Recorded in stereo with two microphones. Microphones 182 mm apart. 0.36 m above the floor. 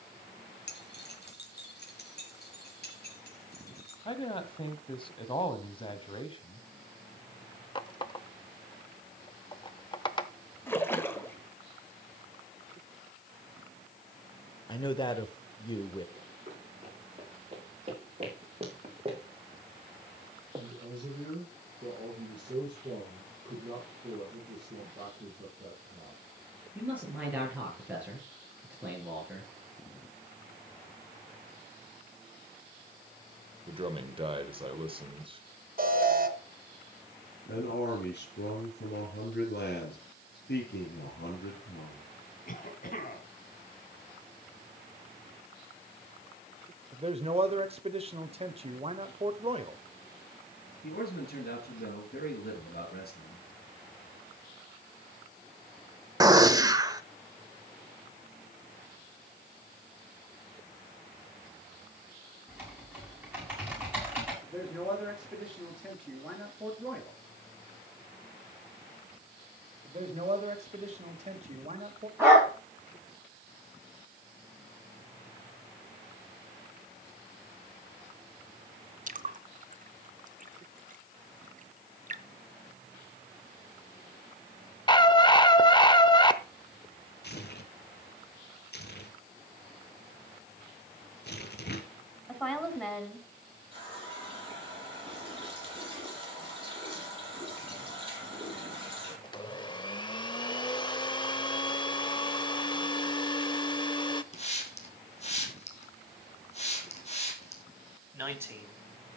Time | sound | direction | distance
0.7 | keys jangling | 70° left (ahead or behind) | 2.5 m
4.0 | a man speaking | 30° left (ahead or behind) | 2.0 m
7.8 | a running tap | 25° left (ahead or behind) | 0.8 m
10.7 | a splash | 10° left (ahead or behind) | 1.0 m
14.7 | a man speaking | 25° left (ahead or behind) | 1.2 m
16.1 | running footsteps | 35° right (ahead or behind) | 7.5 m
20.6 | a man speaking | 25° right (ahead or behind) | 6 m
26.8 | a man speaking | 10° right (ahead or behind) | 7 m
33.7 | a man speaking | 30° right (ahead or behind) | 1.5 m
35.8 | an alarm | 50° right (ahead or behind) | 1.8 m
37.5 | a man speaking | 75° left (ahead or behind) | 3.5 m
42.5 | a cough | 50° left (ahead or behind) | 3 m
46.9 | a man speaking | 35° right (ahead or behind) | 1.4 m
50.8 | a man speaking | 60° left (ahead or behind) | 4 m
56.2 | a gunshot | 20° right (ahead or behind) | 0.9 m
62.5 | typing on a keyboard | 10° right (ahead or behind) | 9 m
64.4 | a man speaking | 5° right (ahead or behind) | 7 m
69.8 | a man speaking | 35° right (ahead or behind) | 1.8 m
72.2 | a dog barking | 15° right (ahead or behind) | 8 m
79.1 | a splash | 45° right (ahead or behind) | 0.9 m
84.9 | a scream | 25° left (ahead or behind) | 1.0 m
87.2 | tearing paper | 65° left (ahead or behind) | 2 m
92.3 | a woman speaking | 5° left (ahead or behind) | 3.5 m
93.7 | a running tap | 30° right (ahead or behind) | 7 m
99.2 | a blender | 25° left (ahead or behind) | 0.6 m
104.3 | a hiss | 35° left (ahead or behind) | 3 m
108.1 | a man speaking | 15° right (ahead or behind) | 2.5 m